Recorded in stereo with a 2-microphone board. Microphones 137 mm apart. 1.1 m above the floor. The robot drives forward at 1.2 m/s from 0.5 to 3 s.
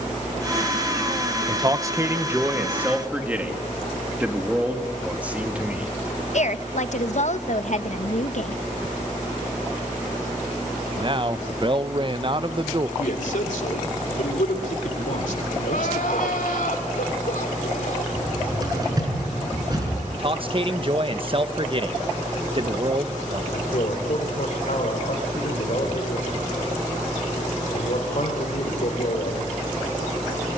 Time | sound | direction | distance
1.5 | a man speaking | 30° right (ahead or behind) | 0.9 m
6.3 | a woman speaking | 60° left (ahead or behind) | 0.8 m
11.0 | a man speaking | 35° right (ahead or behind) | 0.5 m
13.0 | a man speaking | 70° left (ahead or behind) | 3 m
15.6 | crying | 80° left | 3 m
18.1 | a cupboard door | 30° right (ahead or behind) | 7 m
20.1 | a man speaking | 40° right (ahead or behind) | 1.0 m
23.5 | a man speaking | 55° left (ahead or behind) | 3 m